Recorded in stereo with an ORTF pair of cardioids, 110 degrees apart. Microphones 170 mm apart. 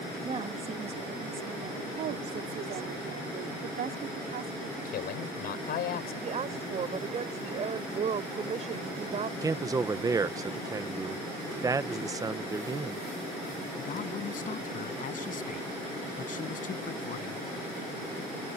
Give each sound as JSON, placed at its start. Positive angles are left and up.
{"t": 0.2, "sound": "a woman speaking", "azimuth_deg": -35}
{"t": 2.0, "sound": "a woman speaking", "azimuth_deg": -60}
{"t": 4.8, "sound": "a man speaking", "azimuth_deg": 65}
{"t": 6.2, "sound": "a woman speaking", "azimuth_deg": -40}
{"t": 9.4, "sound": "a man speaking", "azimuth_deg": -20}
{"t": 13.8, "sound": "a man speaking", "azimuth_deg": 50}